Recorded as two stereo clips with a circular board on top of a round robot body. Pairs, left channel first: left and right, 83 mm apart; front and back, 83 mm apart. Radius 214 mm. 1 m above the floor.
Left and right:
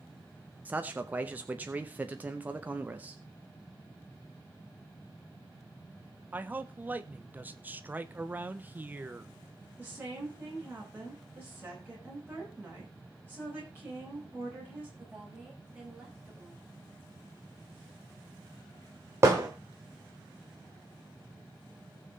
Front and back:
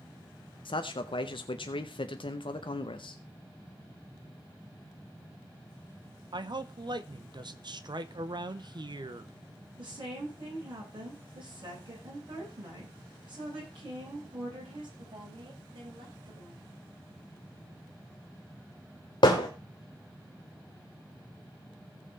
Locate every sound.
0.7 s a man speaking: 20° right, 0.9 m
6.3 s a man speaking: 155° right, 1.3 m
9.8 s a woman speaking: 155° right, 10 m
15.0 s a woman speaking: 165° right, 8 m
19.2 s hammering: 30° right, 0.9 m